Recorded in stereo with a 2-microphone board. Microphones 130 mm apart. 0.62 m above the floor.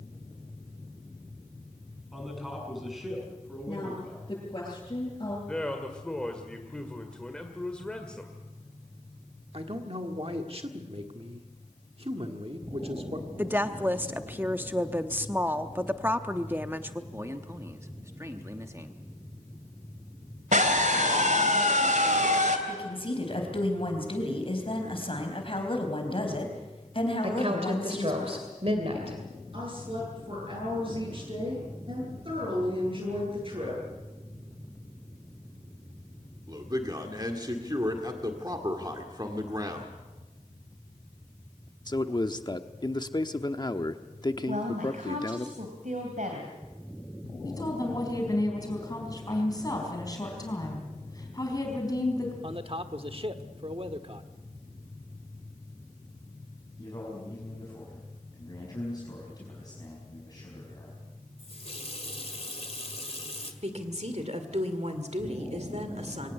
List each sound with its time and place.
2.1 s a man speaking: centre (ahead or behind), 7.5 m
3.7 s a woman speaking: 35° left (ahead or behind), 9.5 m
5.5 s a man speaking: 10° left (ahead or behind), 1.8 m
9.5 s a man speaking: 50° right (ahead or behind), 1.6 m
13.4 s a woman speaking: 15° right (ahead or behind), 0.7 m
17.1 s a man speaking: 20° right (ahead or behind), 1.2 m
20.5 s a scream: 75° right (ahead or behind), 3.5 m
22.7 s a woman speaking: 45° left (ahead or behind), 4 m
27.2 s a woman speaking: 50° right (ahead or behind), 2.5 m
29.5 s a woman speaking: 45° right (ahead or behind), 10 m
36.5 s a man speaking: 30° right (ahead or behind), 1.9 m
41.9 s a man speaking: 35° left (ahead or behind), 1.0 m
44.5 s a woman speaking: 80° right, 3 m
47.5 s a woman speaking: 30° left (ahead or behind), 4 m
52.4 s a man speaking: 45° right (ahead or behind), 1.3 m
56.8 s a man speaking: 30° left (ahead or behind), 5 m
61.4 s a running tap: 50° left (ahead or behind), 1.9 m
63.6 s a woman speaking: 55° right (ahead or behind), 2.5 m